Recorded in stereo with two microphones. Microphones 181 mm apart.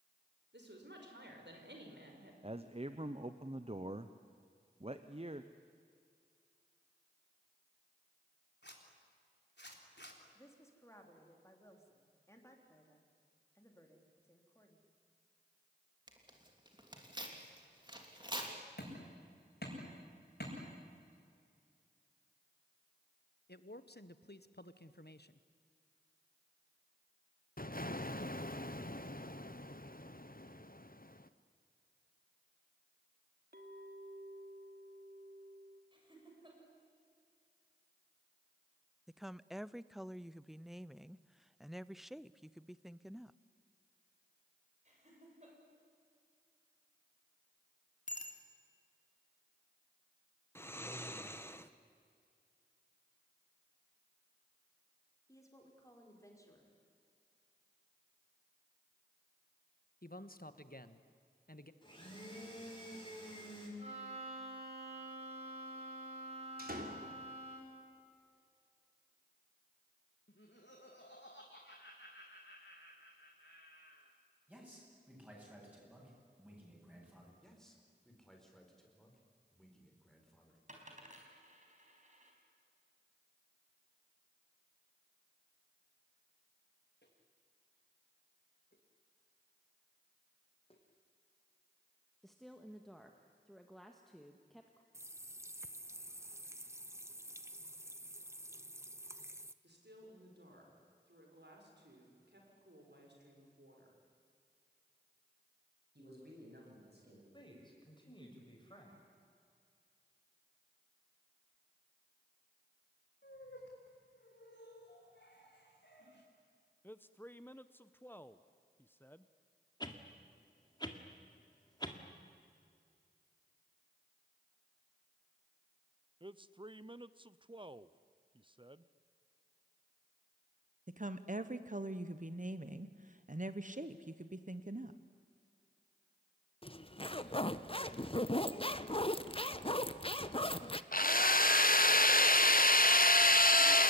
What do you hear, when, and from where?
0.5 s a woman speaking: 80° right, 5 m
2.4 s a man speaking: 35° right (ahead or behind), 0.9 m
8.6 s a zipper: 75° left (ahead or behind), 3.5 m
10.3 s a woman speaking: 15° left (ahead or behind), 3.5 m
16.1 s tearing paper: 25° right (ahead or behind), 3 m
18.8 s hammering: 65° left (ahead or behind), 7 m
23.5 s a man speaking: 65° left (ahead or behind), 1.1 m
27.6 s an explosion: 50° left (ahead or behind), 0.9 m
33.5 s a clink: 60° right (ahead or behind), 3 m
35.9 s laughter: 25° right (ahead or behind), 6 m
39.1 s a woman speaking: centre (ahead or behind), 0.6 m
44.9 s laughter: 40° right (ahead or behind), 8.5 m
48.1 s a bicycle bell: 45° left (ahead or behind), 3 m
50.5 s snoring: 15° left (ahead or behind), 1.0 m
55.3 s a woman speaking: 15° left (ahead or behind), 5 m
60.0 s a man speaking: 55° left (ahead or behind), 1.3 m
61.8 s a blender: 25° left (ahead or behind), 6 m
63.8 s a violin: 35° right (ahead or behind), 5.5 m
66.6 s a door slam: 55° right (ahead or behind), 3 m
70.3 s laughter: 85° left, 2.5 m
74.5 s a man speaking: 10° right (ahead or behind), 9 m
77.4 s a man speaking: 5° left (ahead or behind), 5 m
80.7 s a dropped coin: 45° right (ahead or behind), 4.5 m
87.0 s footsteps: 70° left (ahead or behind), 7.5 m; by 90.9 s 30° left (ahead or behind), 5 m
92.2 s a woman speaking: centre (ahead or behind), 1.5 m
94.9 s a running tap: 15° right (ahead or behind), 0.8 m
99.6 s a woman speaking: 70° right (ahead or behind), 6 m
106.0 s a man speaking: 65° right (ahead or behind), 9.5 m
107.3 s a man speaking: 25° left (ahead or behind), 6.5 m
113.2 s laughter: 75° left (ahead or behind), 3.5 m
116.8 s a man speaking: 10° left (ahead or behind), 0.8 m
119.8 s a whoosh: 25° left (ahead or behind), 1.9 m
126.2 s a man speaking: 25° right (ahead or behind), 0.7 m
130.9 s a woman speaking: 45° right (ahead or behind), 0.9 m
136.6 s a zipper: 30° left (ahead or behind), 0.7 m
140.9 s a drill: 50° left (ahead or behind), 0.8 m